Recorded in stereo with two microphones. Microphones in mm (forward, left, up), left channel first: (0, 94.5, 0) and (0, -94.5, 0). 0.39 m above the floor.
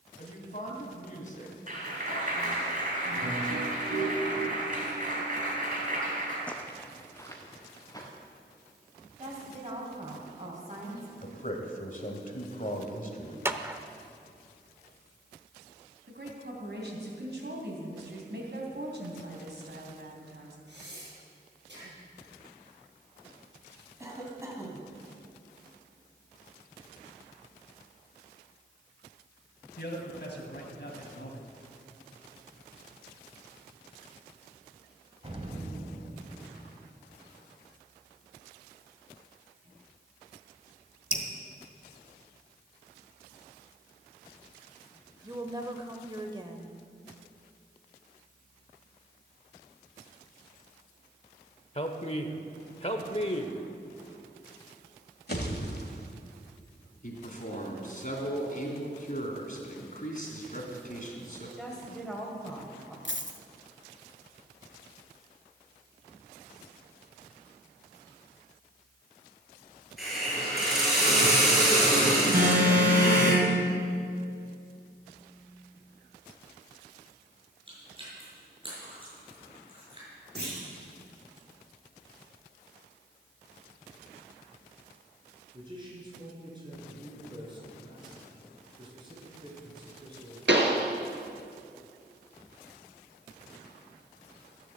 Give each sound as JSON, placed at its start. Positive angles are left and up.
{"t": 0.2, "sound": "a woman speaking", "side_deg": 45, "distance_m": 2.5}
{"t": 1.7, "sound": "a clap", "side_deg": -45, "distance_m": 4.5}
{"t": 6.5, "sound": "footsteps", "side_deg": 5, "distance_m": 1.3}
{"t": 9.2, "sound": "a woman speaking", "side_deg": -40, "distance_m": 2.5}
{"t": 11.2, "sound": "a man speaking", "side_deg": 45, "distance_m": 1.9}
{"t": 13.4, "sound": "a clap", "side_deg": -15, "distance_m": 0.6}
{"t": 16.1, "sound": "a woman speaking", "side_deg": -70, "distance_m": 3.0}
{"t": 20.7, "sound": "breathing", "side_deg": -70, "distance_m": 6.5}
{"t": 24.0, "sound": "a cough", "side_deg": -15, "distance_m": 3.0}
{"t": 29.8, "sound": "a man speaking", "side_deg": 65, "distance_m": 2.5}
{"t": 35.2, "sound": "an explosion", "side_deg": -35, "distance_m": 1.2}
{"t": 41.1, "sound": "dripping", "side_deg": 45, "distance_m": 1.7}
{"t": 45.2, "sound": "a woman speaking", "side_deg": -25, "distance_m": 1.1}
{"t": 51.8, "sound": "a man speaking", "side_deg": 35, "distance_m": 1.0}
{"t": 55.3, "sound": "a pop", "side_deg": 60, "distance_m": 1.4}
{"t": 57.0, "sound": "a man speaking", "side_deg": 45, "distance_m": 3.0}
{"t": 61.6, "sound": "a woman speaking", "side_deg": 0, "distance_m": 2.0}
{"t": 63.0, "sound": "a dropped coin", "side_deg": 75, "distance_m": 1.0}
{"t": 70.0, "sound": "a hiss", "side_deg": 0, "distance_m": 7.0}
{"t": 72.3, "sound": "an alarm", "side_deg": -50, "distance_m": 3.0}
{"t": 77.7, "sound": "chewing", "side_deg": -30, "distance_m": 6.5}
{"t": 80.3, "sound": "a clunk", "side_deg": -60, "distance_m": 5.0}
{"t": 85.5, "sound": "a man speaking", "side_deg": -25, "distance_m": 4.5}
{"t": 90.5, "sound": "a pop", "side_deg": -75, "distance_m": 2.0}